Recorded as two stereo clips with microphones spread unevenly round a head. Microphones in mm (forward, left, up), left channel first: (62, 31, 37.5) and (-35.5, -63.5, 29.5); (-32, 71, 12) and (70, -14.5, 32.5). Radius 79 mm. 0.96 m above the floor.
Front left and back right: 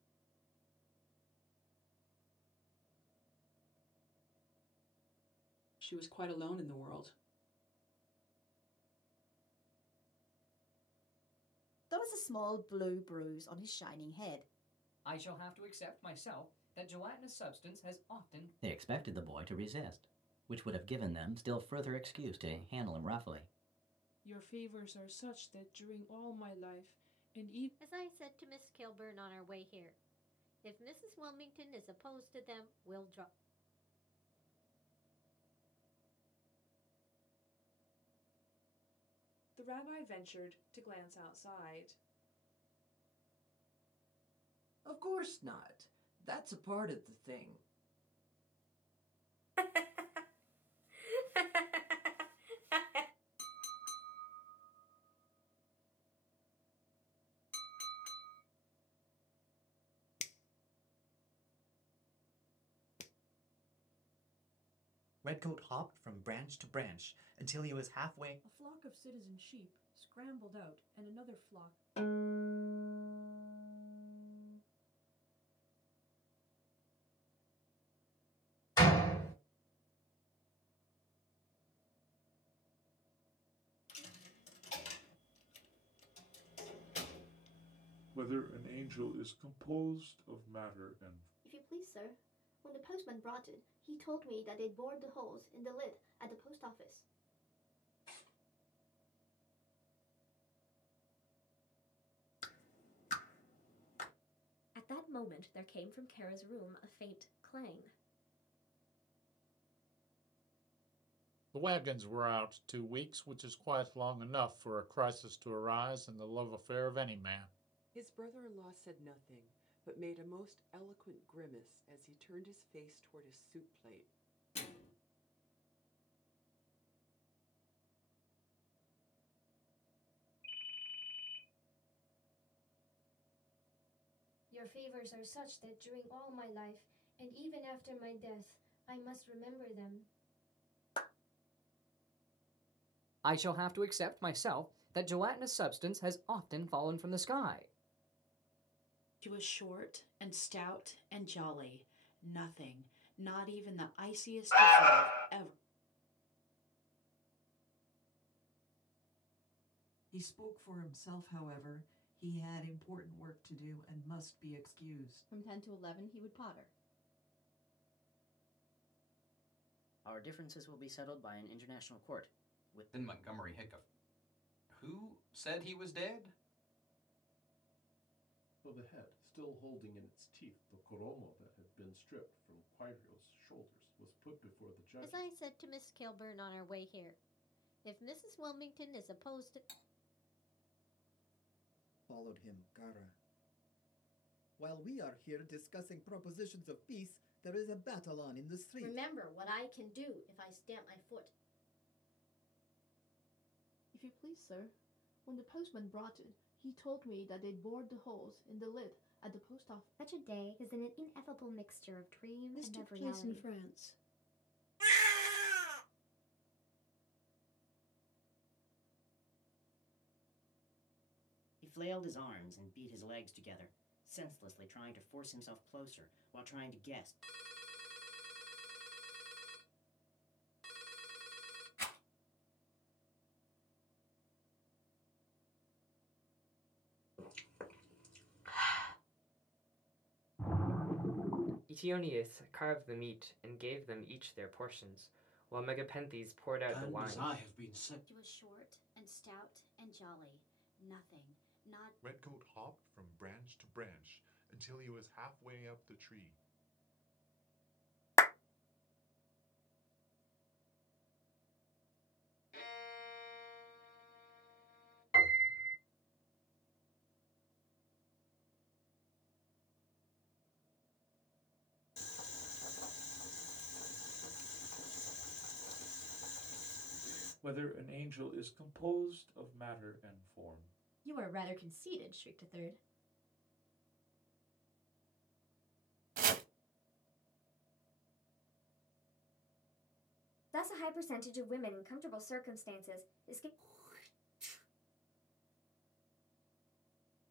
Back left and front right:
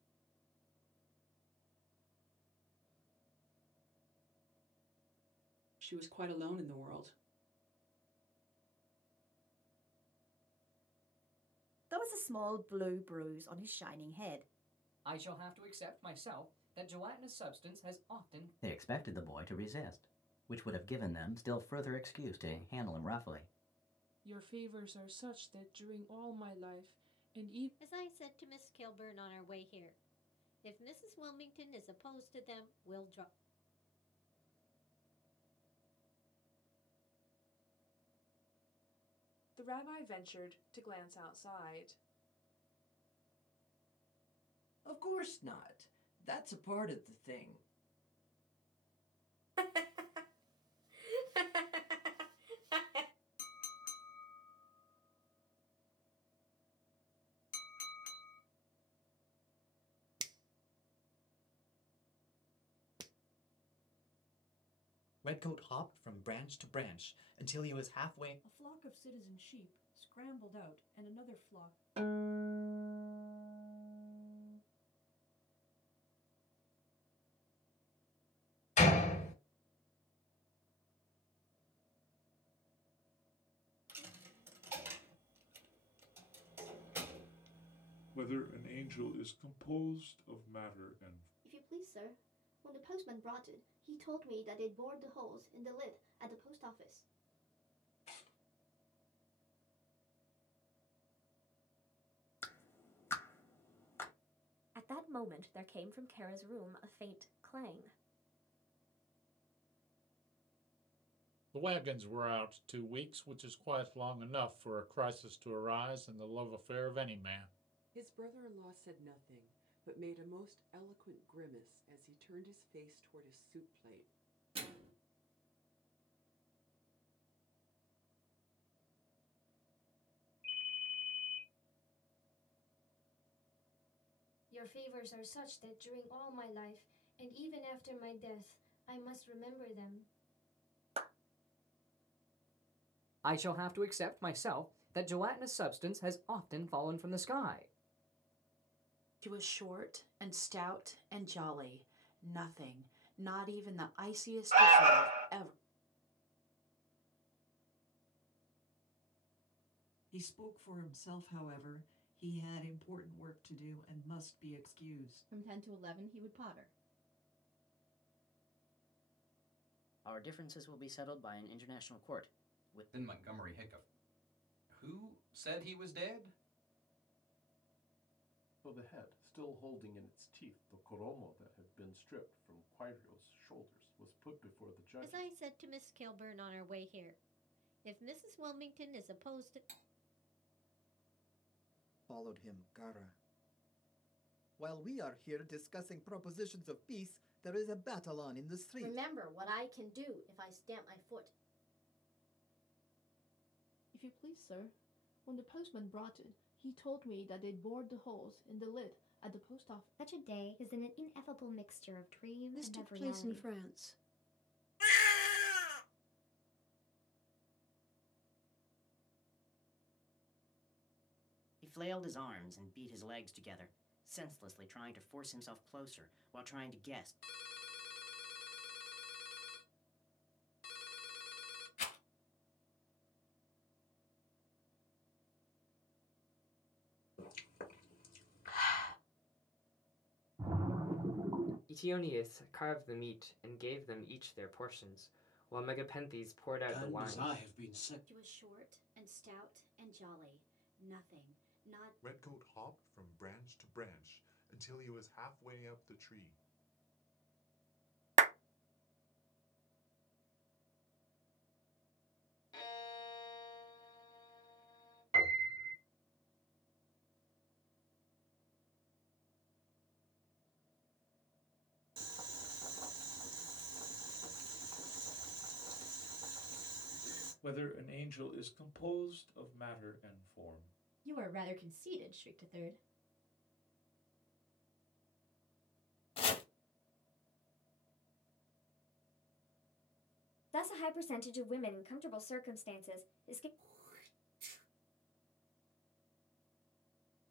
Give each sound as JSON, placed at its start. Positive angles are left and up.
{"t": 5.8, "sound": "a woman speaking", "azimuth_deg": -5, "distance_m": 1.4}
{"t": 11.9, "sound": "a woman speaking", "azimuth_deg": 35, "distance_m": 0.6}
{"t": 15.1, "sound": "a man speaking", "azimuth_deg": 10, "distance_m": 1.5}
{"t": 18.6, "sound": "a man speaking", "azimuth_deg": -165, "distance_m": 0.8}
{"t": 24.2, "sound": "a woman speaking", "azimuth_deg": 15, "distance_m": 0.9}
{"t": 27.8, "sound": "a woman speaking", "azimuth_deg": 150, "distance_m": 0.6}
{"t": 39.6, "sound": "a woman speaking", "azimuth_deg": 90, "distance_m": 1.1}
{"t": 44.9, "sound": "a woman speaking", "azimuth_deg": 165, "distance_m": 1.2}
{"t": 49.6, "sound": "laughter", "azimuth_deg": -80, "distance_m": 0.8}
{"t": 53.4, "sound": "a clink", "azimuth_deg": 130, "distance_m": 1.1}
{"t": 60.2, "sound": "a finger snap", "azimuth_deg": 20, "distance_m": 0.6}
{"t": 65.2, "sound": "a man speaking", "azimuth_deg": 165, "distance_m": 0.9}
{"t": 68.4, "sound": "a woman speaking", "azimuth_deg": 170, "distance_m": 1.2}
{"t": 72.0, "sound": "a guitar", "azimuth_deg": 5, "distance_m": 1.1}
{"t": 78.8, "sound": "a door slam", "azimuth_deg": 115, "distance_m": 2.0}
{"t": 83.9, "sound": "a dropped coin", "azimuth_deg": 20, "distance_m": 1.5}
{"t": 88.2, "sound": "a man speaking", "azimuth_deg": 160, "distance_m": 1.4}
{"t": 91.5, "sound": "a woman speaking", "azimuth_deg": -30, "distance_m": 1.0}
{"t": 98.1, "sound": "tearing paper", "azimuth_deg": 105, "distance_m": 1.4}
{"t": 102.4, "sound": "a clap", "azimuth_deg": 75, "distance_m": 1.2}
{"t": 104.8, "sound": "a woman speaking", "azimuth_deg": 35, "distance_m": 0.9}
{"t": 111.5, "sound": "a man speaking", "azimuth_deg": -85, "distance_m": 0.5}
{"t": 118.0, "sound": "a woman speaking", "azimuth_deg": -50, "distance_m": 0.6}
{"t": 124.5, "sound": "a microwave", "azimuth_deg": 10, "distance_m": 0.9}
{"t": 130.4, "sound": "a ringtone", "azimuth_deg": 100, "distance_m": 1.6}
{"t": 134.5, "sound": "a woman speaking", "azimuth_deg": 120, "distance_m": 2.0}
{"t": 141.0, "sound": "a clap", "azimuth_deg": -5, "distance_m": 0.8}
{"t": 143.2, "sound": "a man speaking", "azimuth_deg": -105, "distance_m": 0.5}
{"t": 149.2, "sound": "a woman speaking", "azimuth_deg": 30, "distance_m": 1.1}
{"t": 154.5, "sound": "an alarm", "azimuth_deg": -25, "distance_m": 1.5}
{"t": 160.1, "sound": "a woman speaking", "azimuth_deg": 115, "distance_m": 2.0}
{"t": 165.3, "sound": "a woman speaking", "azimuth_deg": -10, "distance_m": 0.7}
{"t": 170.1, "sound": "a man speaking", "azimuth_deg": 100, "distance_m": 0.6}
{"t": 172.9, "sound": "a man speaking", "azimuth_deg": -40, "distance_m": 1.6}
{"t": 178.6, "sound": "a man speaking", "azimuth_deg": 70, "distance_m": 1.2}
{"t": 185.0, "sound": "a woman speaking", "azimuth_deg": -15, "distance_m": 0.6}
{"t": 189.7, "sound": "cutlery clinking", "azimuth_deg": -5, "distance_m": 1.0}
{"t": 192.1, "sound": "a man speaking", "azimuth_deg": 60, "distance_m": 0.6}
{"t": 198.8, "sound": "a woman speaking", "azimuth_deg": 25, "distance_m": 1.2}
{"t": 203.9, "sound": "a woman speaking", "azimuth_deg": 105, "distance_m": 0.6}
{"t": 210.0, "sound": "a woman speaking", "azimuth_deg": 120, "distance_m": 0.6}
{"t": 212.6, "sound": "a woman speaking", "azimuth_deg": 55, "distance_m": 0.6}
{"t": 214.8, "sound": "a baby crying", "azimuth_deg": 160, "distance_m": 1.6}
{"t": 221.6, "sound": "a man speaking", "azimuth_deg": 60, "distance_m": 0.9}
{"t": 227.2, "sound": "a ringtone", "azimuth_deg": 135, "distance_m": 1.3}
{"t": 231.8, "sound": "a rattle", "azimuth_deg": 115, "distance_m": 2.0}
{"t": 237.2, "sound": "a pop", "azimuth_deg": 130, "distance_m": 1.7}
{"t": 240.4, "sound": "a splash", "azimuth_deg": -30, "distance_m": 0.7}
{"t": 241.7, "sound": "a man speaking", "azimuth_deg": 155, "distance_m": 0.8}
{"t": 246.7, "sound": "a man speaking", "azimuth_deg": 125, "distance_m": 1.6}
{"t": 248.1, "sound": "a woman speaking", "azimuth_deg": -15, "distance_m": 1.5}
{"t": 252.0, "sound": "a man speaking", "azimuth_deg": 165, "distance_m": 0.8}
{"t": 258.2, "sound": "a clap", "azimuth_deg": -20, "distance_m": 0.6}
{"t": 262.5, "sound": "a violin", "azimuth_deg": 80, "distance_m": 1.3}
{"t": 265.1, "sound": "a piano", "azimuth_deg": 0, "distance_m": 2.0}
{"t": 272.0, "sound": "boiling", "azimuth_deg": 10, "distance_m": 1.6}
{"t": 277.4, "sound": "a man speaking", "azimuth_deg": 150, "distance_m": 1.4}
{"t": 281.1, "sound": "a woman speaking", "azimuth_deg": -65, "distance_m": 1.1}
{"t": 286.2, "sound": "chopping", "azimuth_deg": -165, "distance_m": 0.6}
{"t": 290.5, "sound": "a woman speaking", "azimuth_deg": 115, "distance_m": 1.1}
{"t": 293.6, "sound": "throat clearing", "azimuth_deg": -50, "distance_m": 1.5}